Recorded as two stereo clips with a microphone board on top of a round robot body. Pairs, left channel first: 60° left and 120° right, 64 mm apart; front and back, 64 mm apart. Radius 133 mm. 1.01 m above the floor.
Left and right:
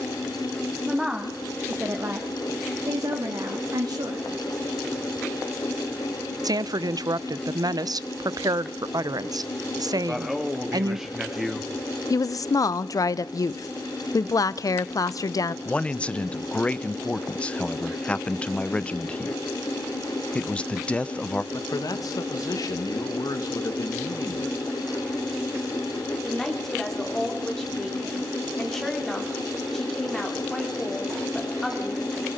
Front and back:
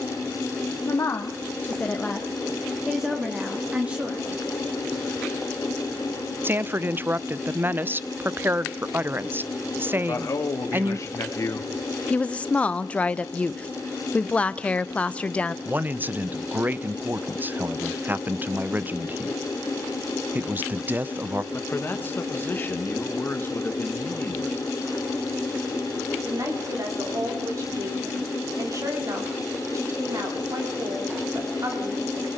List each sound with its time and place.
0.8 s a woman speaking: 35° right, 1.6 m; by 4.3 s 115° right, 2.5 m
6.4 s a woman speaking: 120° right, 0.6 m
10.0 s a man speaking: 35° right, 2.5 m
12.1 s a woman speaking: 70° left, 0.7 m
15.7 s a man speaking: 125° left, 0.7 m
21.5 s a man speaking: 55° left, 2.0 m
26.2 s a woman speaking: 145° left, 4 m